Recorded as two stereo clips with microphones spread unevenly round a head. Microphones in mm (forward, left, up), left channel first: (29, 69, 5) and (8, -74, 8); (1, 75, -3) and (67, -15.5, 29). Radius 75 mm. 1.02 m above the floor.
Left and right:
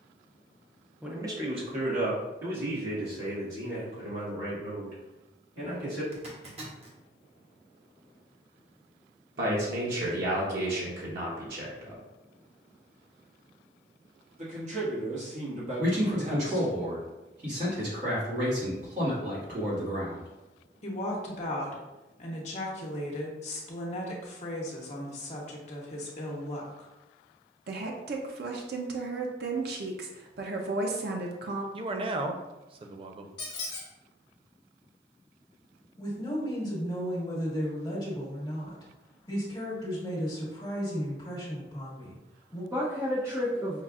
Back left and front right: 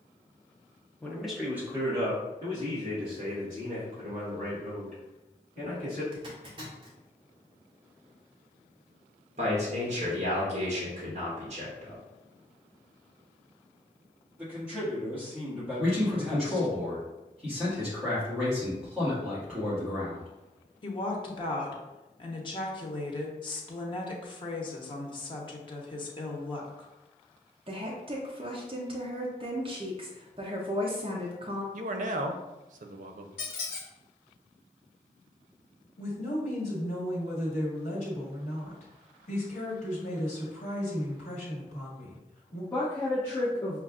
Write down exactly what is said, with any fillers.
When the mystery was cleared up, it was easy to say that Zena had put him on the right road. And I considered. By its nature, the allegation could not be checked up. The contributors seemed about reaching for the control board, he sent his craft racing plummet-like toward the ground. He walked about and ejaculated splenetic phrases on the subject of his ill luck. The hectic flushed into her thin cheeks, but her voice sounded calm. You are now, said the Woggle. With no means of knowing whether they were legible or not, these characters made a surprising impression upon me. Buck had a trick of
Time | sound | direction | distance
1.0 | a man speaking | straight behind | 0.7 m
6.1 | a zipper | 105° right | 0.8 m
9.4 | a man speaking | 100° right | 1.0 m
14.4 | a man speaking | 140° right | 1.3 m
15.8 | a man speaking | 145° right | 1.7 m
20.8 | a woman speaking | 115° left | 1.0 m
27.7 | a woman speaking | 115° right | 0.5 m
31.7 | a man speaking | 45° right | 0.5 m
33.4 | a squeak | 145° left | 1.7 m
36.0 | a woman speaking | 150° left | 1.5 m
42.7 | a woman speaking | 170° right | 0.8 m